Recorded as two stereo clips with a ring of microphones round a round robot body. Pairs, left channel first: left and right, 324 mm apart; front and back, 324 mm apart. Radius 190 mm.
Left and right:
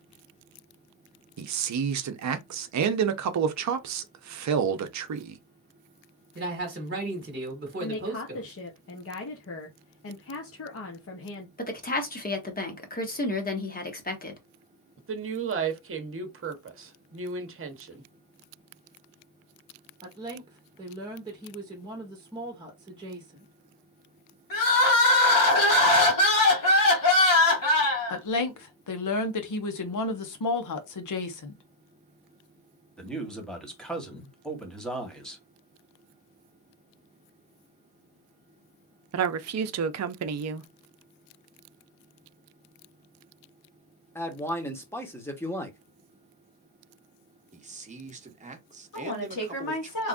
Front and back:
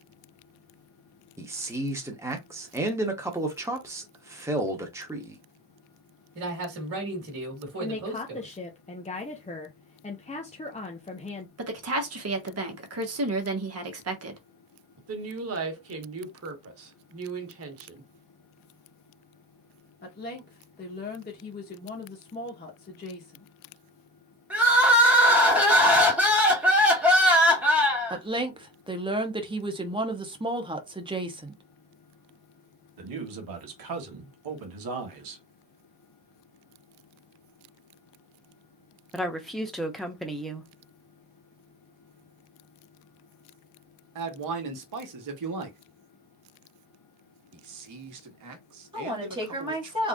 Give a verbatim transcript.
He seized an axe and, in a couple of chops, felled a tree. Then I have some writing to do before and the post goes. And they caught the ship and guided her and passed her on from hand. But the catastrophe at the bank occurred sooner than he had expected. With the new life came new purpose, new intention. At length, they learned that he was in one of the small huts adjacent. At length, they learned that he was in one of the small huts adjacent. The news about his cousin opened his eyes. But I refuse to accompany you. Add wine and spices if you like. He seized an axe. I want to take her myself.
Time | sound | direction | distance
1.4 | a man speaking | 100° right | 0.7 m
6.3 | a man speaking | 135° right | 1.4 m
7.8 | a woman speaking | 65° left | 0.8 m
11.6 | a woman speaking | 150° left | 1.3 m
15.0 | a woman speaking | 140° right | 1.1 m
20.0 | a woman speaking | 25° right | 1.1 m
24.5 | crying | 95° left | 1.8 m
28.1 | a woman speaking | 105° left | 1.0 m
33.0 | a man speaking | straight behind | 1.3 m
39.1 | a woman speaking | 90° right | 0.6 m
44.1 | a man speaking | 170° left | 1.2 m
47.5 | a man speaking | 155° right | 1.1 m
48.9 | a woman speaking | 105° left | 2 m